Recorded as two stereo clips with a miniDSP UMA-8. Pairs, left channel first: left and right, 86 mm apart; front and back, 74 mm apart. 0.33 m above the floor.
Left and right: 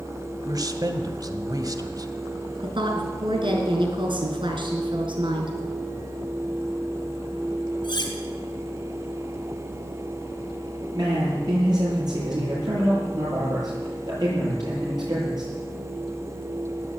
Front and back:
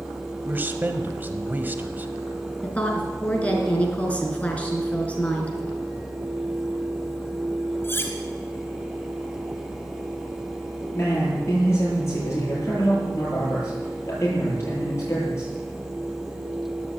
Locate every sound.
0.5 s a man speaking: 120° right, 1.5 m
2.6 s a woman speaking: 70° right, 4 m
7.8 s cutlery clinking: 60° left, 2.5 m
10.9 s a man speaking: 50° right, 9 m